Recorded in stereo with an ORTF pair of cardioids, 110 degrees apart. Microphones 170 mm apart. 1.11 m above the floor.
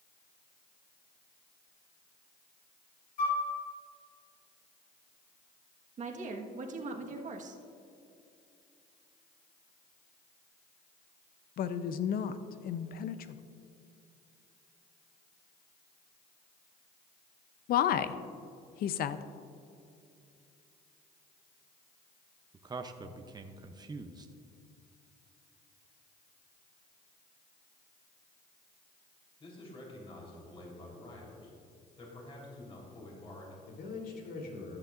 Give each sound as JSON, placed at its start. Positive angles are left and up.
{"t": 3.2, "sound": "a flute", "azimuth_deg": 55, "distance_m": 2.5}
{"t": 6.0, "sound": "a woman speaking", "azimuth_deg": -50, "distance_m": 1.5}
{"t": 11.6, "sound": "a woman speaking", "azimuth_deg": 60, "distance_m": 0.7}
{"t": 17.7, "sound": "a woman speaking", "azimuth_deg": 60, "distance_m": 0.6}
{"t": 22.5, "sound": "a man speaking", "azimuth_deg": -25, "distance_m": 0.7}
{"t": 29.4, "sound": "a man speaking", "azimuth_deg": 35, "distance_m": 3.5}
{"t": 33.7, "sound": "a man speaking", "azimuth_deg": 60, "distance_m": 3.5}